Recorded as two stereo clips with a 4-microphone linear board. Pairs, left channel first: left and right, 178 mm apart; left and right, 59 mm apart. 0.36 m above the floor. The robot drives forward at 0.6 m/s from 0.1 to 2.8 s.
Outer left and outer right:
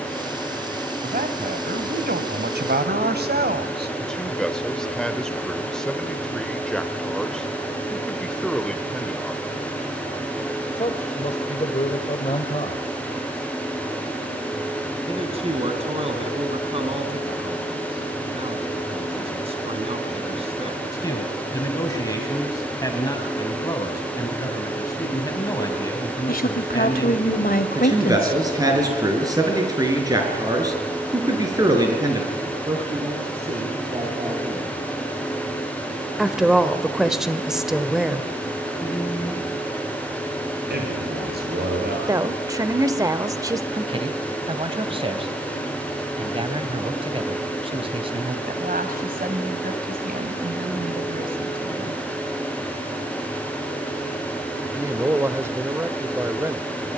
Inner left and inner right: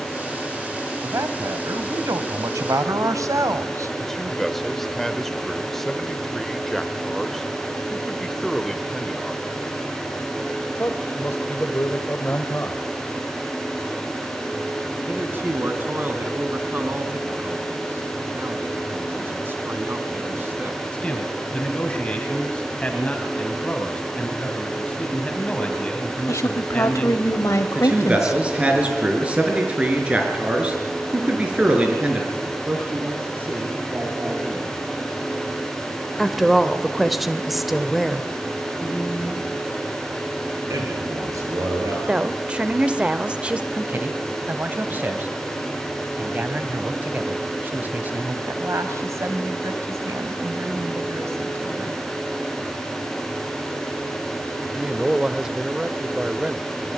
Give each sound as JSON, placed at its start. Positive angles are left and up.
{"t": 1.0, "sound": "a man speaking", "side_deg": -55, "distance_m": 2.0}
{"t": 4.0, "sound": "a man speaking", "side_deg": 5, "distance_m": 1.3}
{"t": 10.8, "sound": "a man speaking", "side_deg": 35, "distance_m": 1.6}
{"t": 15.1, "sound": "a man speaking", "side_deg": -30, "distance_m": 3.5}
{"t": 20.9, "sound": "a man speaking", "side_deg": 20, "distance_m": 2.5}
{"t": 26.3, "sound": "a woman speaking", "side_deg": 50, "distance_m": 1.9}
{"t": 27.8, "sound": "a man speaking", "side_deg": -20, "distance_m": 5.5}
{"t": 32.4, "sound": "a man speaking", "side_deg": -35, "distance_m": 9.5}
{"t": 36.2, "sound": "a woman speaking", "side_deg": 0, "distance_m": 1.4}
{"t": 38.8, "sound": "a woman speaking", "side_deg": -10, "distance_m": 5.0}
{"t": 40.7, "sound": "a man speaking", "side_deg": -60, "distance_m": 7.5}
{"t": 42.1, "sound": "a woman speaking", "side_deg": -20, "distance_m": 1.1}
{"t": 43.7, "sound": "a man speaking", "side_deg": -30, "distance_m": 1.9}
{"t": 48.5, "sound": "a woman speaking", "side_deg": -50, "distance_m": 3.0}
{"t": 54.6, "sound": "a man speaking", "side_deg": -15, "distance_m": 0.9}